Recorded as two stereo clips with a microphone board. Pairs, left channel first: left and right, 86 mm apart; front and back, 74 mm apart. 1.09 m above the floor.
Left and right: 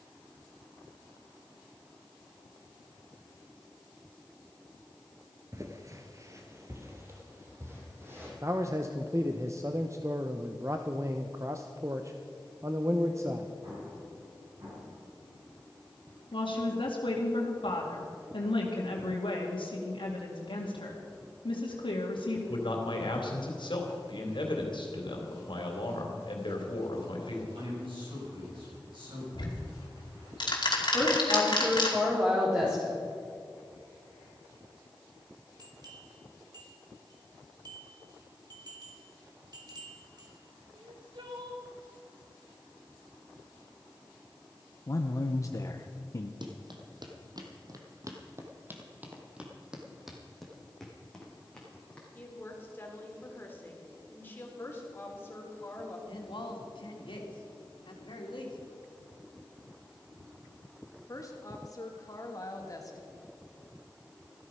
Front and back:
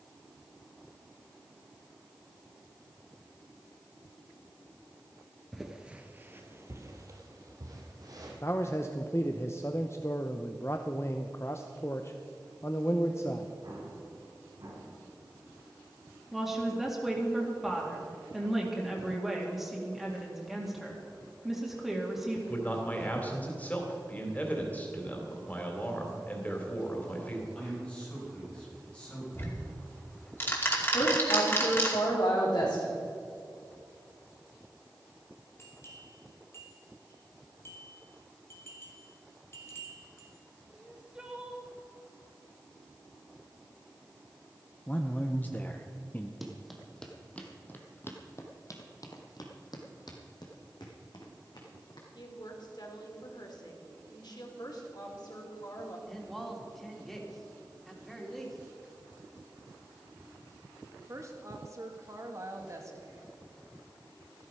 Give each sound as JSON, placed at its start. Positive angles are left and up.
{"t": 5.5, "sound": "footsteps", "azimuth_deg": -85, "distance_m": 1.2}
{"t": 8.4, "sound": "a man speaking", "azimuth_deg": -45, "distance_m": 0.7}
{"t": 13.6, "sound": "an explosion", "azimuth_deg": -140, "distance_m": 6.0}
{"t": 16.3, "sound": "a woman speaking", "azimuth_deg": 95, "distance_m": 2.0}
{"t": 22.5, "sound": "a man speaking", "azimuth_deg": 70, "distance_m": 3.0}
{"t": 27.6, "sound": "a man speaking", "azimuth_deg": -75, "distance_m": 6.5}
{"t": 29.3, "sound": "ticking", "azimuth_deg": 60, "distance_m": 2.5}
{"t": 30.9, "sound": "a woman speaking", "azimuth_deg": -20, "distance_m": 3.0}
{"t": 35.6, "sound": "a bell", "azimuth_deg": -55, "distance_m": 3.0}
{"t": 40.7, "sound": "crying", "azimuth_deg": -100, "distance_m": 2.0}
{"t": 44.9, "sound": "a man speaking", "azimuth_deg": 60, "distance_m": 0.7}
{"t": 46.4, "sound": "running footsteps", "azimuth_deg": -95, "distance_m": 2.0}
{"t": 52.1, "sound": "a woman speaking", "azimuth_deg": 25, "distance_m": 3.0}
{"t": 54.6, "sound": "a woman speaking", "azimuth_deg": 25, "distance_m": 3.0}
{"t": 56.1, "sound": "a man speaking", "azimuth_deg": 85, "distance_m": 2.5}
{"t": 61.1, "sound": "a woman speaking", "azimuth_deg": 135, "distance_m": 2.0}